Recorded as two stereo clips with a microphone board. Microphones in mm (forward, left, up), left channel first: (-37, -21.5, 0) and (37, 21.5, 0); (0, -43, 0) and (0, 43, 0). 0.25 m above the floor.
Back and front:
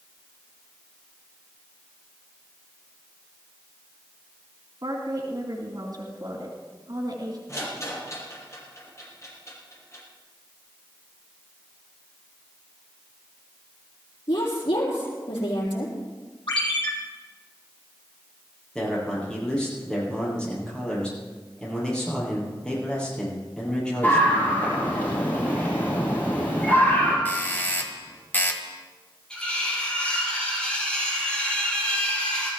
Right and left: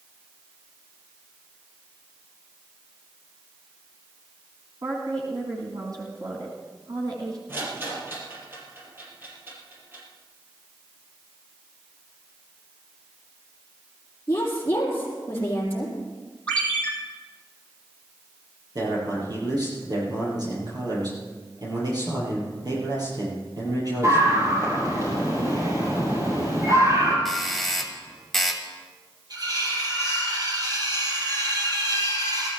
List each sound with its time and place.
4.8 s a woman speaking: 60° left, 2 m
7.5 s a rattle: 155° left, 6 m
14.3 s a woman speaking: 150° right, 6.5 m
16.5 s a ringtone: 170° right, 7 m
18.8 s a man speaking: 130° left, 7 m
24.0 s a scream: 140° left, 7.5 m
27.2 s a doorbell: 175° right, 1.5 m
29.3 s cutlery clinking: 130° left, 4 m